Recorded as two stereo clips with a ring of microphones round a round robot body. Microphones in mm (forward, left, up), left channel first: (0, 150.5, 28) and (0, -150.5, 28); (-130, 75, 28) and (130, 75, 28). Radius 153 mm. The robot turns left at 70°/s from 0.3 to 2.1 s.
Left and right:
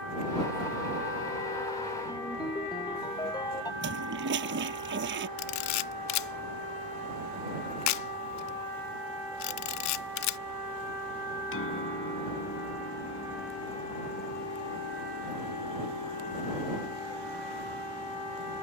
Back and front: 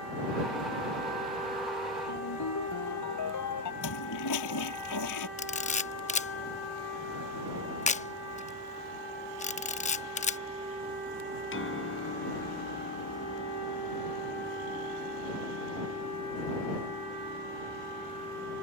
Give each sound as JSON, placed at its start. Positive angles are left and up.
{"t": 2.1, "sound": "a ringtone", "azimuth_deg": 170}
{"t": 3.8, "sound": "a toilet flushing", "azimuth_deg": -145}
{"t": 5.4, "sound": "a camera shutter", "azimuth_deg": 115}
{"t": 11.5, "sound": "a piano", "azimuth_deg": 140}